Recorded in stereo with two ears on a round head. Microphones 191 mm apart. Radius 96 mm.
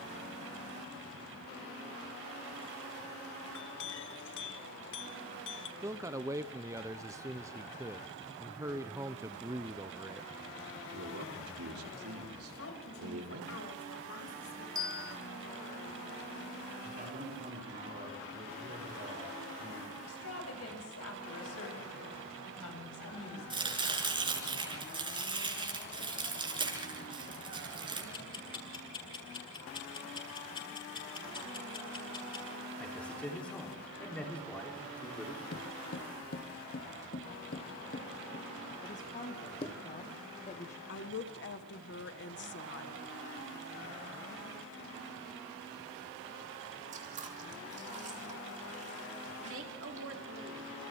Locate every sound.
3.5 s a clink: 60° left (ahead or behind), 1.4 m
5.8 s a man speaking: 15° right (ahead or behind), 0.6 m
10.9 s a man speaking: 75° right (ahead or behind), 4 m
12.4 s a woman speaking: 70° left (ahead or behind), 7 m
14.8 s a bell: 15° right (ahead or behind), 2 m
16.8 s a man speaking: 40° right (ahead or behind), 6.5 m
20.0 s a woman speaking: 80° left, 8 m
23.5 s chopping: 25° right (ahead or behind), 5 m
28.1 s ticking: 25° left (ahead or behind), 8.5 m
32.8 s a man speaking: 5° left (ahead or behind), 3 m
35.5 s footsteps: 50° left (ahead or behind), 2 m; by 39.8 s 25° left (ahead or behind), 2.5 m
38.8 s a woman speaking: 35° left (ahead or behind), 1.4 m
40.9 s a woman speaking: 55° left (ahead or behind), 1.3 m
46.9 s chewing: 35° right (ahead or behind), 3 m
49.4 s a woman speaking: 65° right (ahead or behind), 3 m